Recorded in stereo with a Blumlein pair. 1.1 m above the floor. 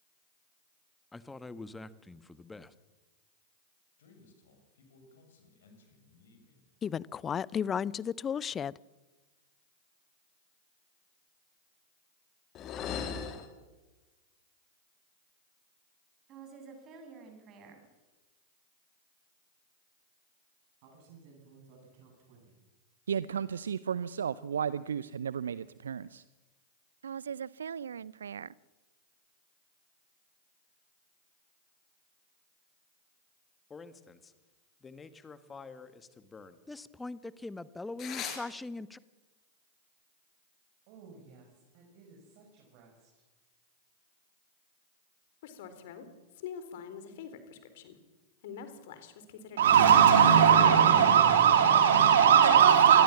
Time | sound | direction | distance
1.1 | a man speaking | 10° left | 1.4 m
4.0 | a man speaking | 60° left | 7.5 m
6.8 | a woman speaking | 20° left | 0.6 m
12.6 | a whoosh | 30° left | 3 m
16.3 | a woman speaking | 35° right | 7.5 m
20.8 | a man speaking | 50° right | 9.5 m
23.1 | a man speaking | 70° right | 0.6 m
27.0 | a woman speaking | 70° right | 0.6 m
33.7 | a man speaking | 15° left | 2 m
36.7 | a woman speaking | 5° left | 1.0 m
38.0 | tearing paper | 30° left | 5 m
40.9 | a woman speaking | 45° right | 5.5 m
45.4 | a woman speaking | 55° left | 4 m
49.6 | a siren | 60° right | 3 m